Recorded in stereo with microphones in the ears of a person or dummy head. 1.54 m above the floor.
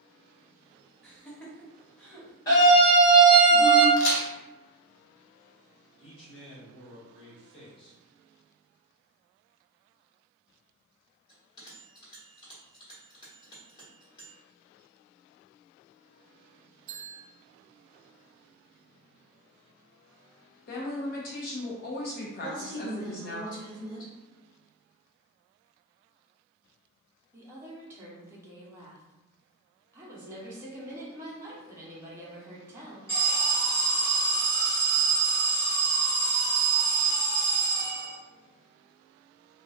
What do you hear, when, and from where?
1.0 s laughter: 5° left (ahead or behind), 0.7 m
2.5 s a scream: 20° left (ahead or behind), 1.2 m
4.0 s a crack: 80° left, 0.7 m
6.0 s a man speaking: 30° left (ahead or behind), 1.3 m
11.3 s a bell: 25° left (ahead or behind), 1.2 m
16.9 s a bell: 45° right (ahead or behind), 0.5 m
20.7 s a woman speaking: 50° left (ahead or behind), 0.8 m
22.4 s a woman speaking: 25° left (ahead or behind), 1.6 m
27.3 s a woman speaking: 15° right (ahead or behind), 0.8 m
33.1 s an alarm: 15° left (ahead or behind), 1.6 m